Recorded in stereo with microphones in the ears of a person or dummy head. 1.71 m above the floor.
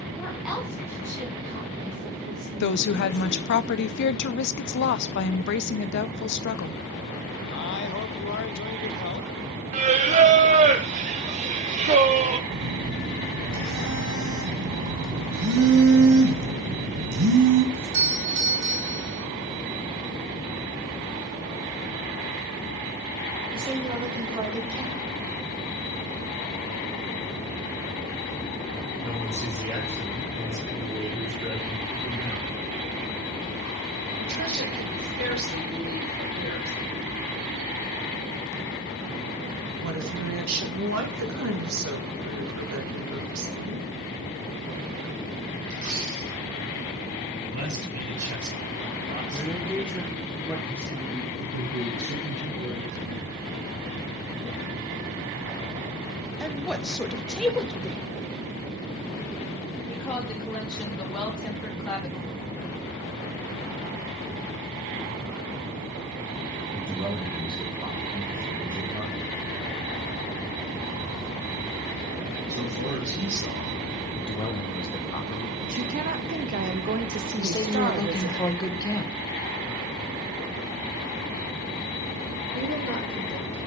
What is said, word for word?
Where else should confidence be? Those who had much property feared to risk its loss by embracing a doubtful struggle. I hope you are enjoying your health. So you are looking for a good time? No one sees the action unless anybody is driving you down. Patricia can scarcely believe her ears. What if Harriet shouldn't like the kind of soap and prevent the groups? Unless you need to check something like that. I engage in what would be certain words. And what sort of table do they? We called the collection the Well-Tempered Clavicle. So far as he saw, the dwelling was the property. You cannot think I am going to see you say you are looking for a good camp. We will not condemn.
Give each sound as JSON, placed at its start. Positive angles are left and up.
{"t": 0.2, "sound": "a woman speaking", "side_deg": 10, "distance_m": 1.9}
{"t": 2.6, "sound": "a woman speaking", "side_deg": 60, "distance_m": 0.6}
{"t": 7.5, "sound": "a man speaking", "side_deg": 65, "distance_m": 0.7}
{"t": 9.7, "sound": "singing", "side_deg": -40, "distance_m": 0.8}
{"t": 12.5, "sound": "a phone buzzing", "side_deg": -80, "distance_m": 1.6}
{"t": 17.7, "sound": "a doorbell", "side_deg": -60, "distance_m": 2.0}
{"t": 23.5, "sound": "a woman speaking", "side_deg": -25, "distance_m": 2.0}
{"t": 29.0, "sound": "a man speaking", "side_deg": -15, "distance_m": 3.5}
{"t": 34.2, "sound": "a woman speaking", "side_deg": -55, "distance_m": 5.0}
{"t": 39.8, "sound": "a woman speaking", "side_deg": -75, "distance_m": 1.8}
{"t": 45.7, "sound": "a dropped coin", "side_deg": -30, "distance_m": 1.3}
{"t": 47.5, "sound": "a man speaking", "side_deg": -45, "distance_m": 5.0}
{"t": 49.3, "sound": "a man speaking", "side_deg": -5, "distance_m": 1.0}
{"t": 51.3, "sound": "a man speaking", "side_deg": -75, "distance_m": 2.5}
{"t": 56.4, "sound": "a woman speaking", "side_deg": 0, "distance_m": 1.0}
{"t": 59.9, "sound": "a woman speaking", "side_deg": 5, "distance_m": 2.5}
{"t": 66.7, "sound": "a man speaking", "side_deg": -20, "distance_m": 2.5}
{"t": 72.5, "sound": "a man speaking", "side_deg": -45, "distance_m": 2.5}
{"t": 74.1, "sound": "a man speaking", "side_deg": 25, "distance_m": 0.9}
{"t": 75.6, "sound": "a woman speaking", "side_deg": -40, "distance_m": 0.7}
{"t": 77.4, "sound": "a woman speaking", "side_deg": 20, "distance_m": 1.2}
{"t": 82.5, "sound": "a woman speaking", "side_deg": -85, "distance_m": 4.0}